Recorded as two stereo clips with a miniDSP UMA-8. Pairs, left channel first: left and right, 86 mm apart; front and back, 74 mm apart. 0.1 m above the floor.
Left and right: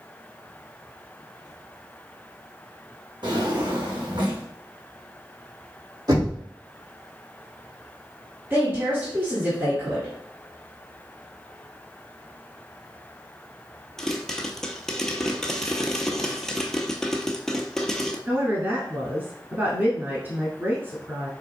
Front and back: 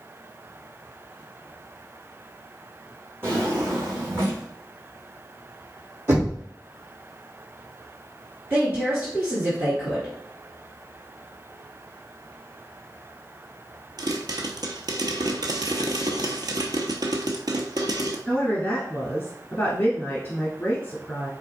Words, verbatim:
They'd tear us to pieces if they could. However, that was about midnight to my great surprise.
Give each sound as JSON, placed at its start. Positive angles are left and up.
{"t": 3.2, "sound": "a drawer", "azimuth_deg": -120, "distance_m": 1.7}
{"t": 6.1, "sound": "knocking", "azimuth_deg": -125, "distance_m": 1.9}
{"t": 8.5, "sound": "a woman speaking", "azimuth_deg": -140, "distance_m": 1.8}
{"t": 14.0, "sound": "a pop", "azimuth_deg": 175, "distance_m": 0.6}
{"t": 18.3, "sound": "a woman speaking", "azimuth_deg": -50, "distance_m": 1.2}